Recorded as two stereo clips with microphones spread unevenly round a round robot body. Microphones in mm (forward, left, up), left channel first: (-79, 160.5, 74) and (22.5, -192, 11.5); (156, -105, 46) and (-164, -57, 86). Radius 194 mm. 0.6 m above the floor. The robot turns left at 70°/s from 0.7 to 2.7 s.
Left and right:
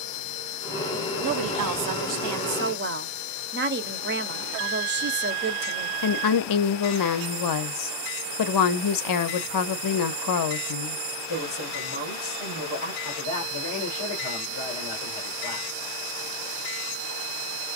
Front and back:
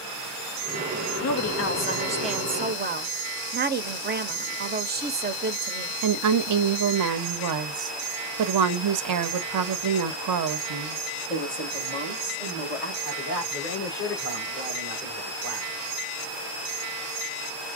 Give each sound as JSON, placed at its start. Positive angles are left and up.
{"t": 1.2, "sound": "a woman speaking", "azimuth_deg": -20, "distance_m": 1.0}
{"t": 6.0, "sound": "a woman speaking", "azimuth_deg": 145, "distance_m": 0.9}
{"t": 11.3, "sound": "a woman speaking", "azimuth_deg": 55, "distance_m": 3.0}
{"t": 13.0, "sound": "a man speaking", "azimuth_deg": 50, "distance_m": 2.5}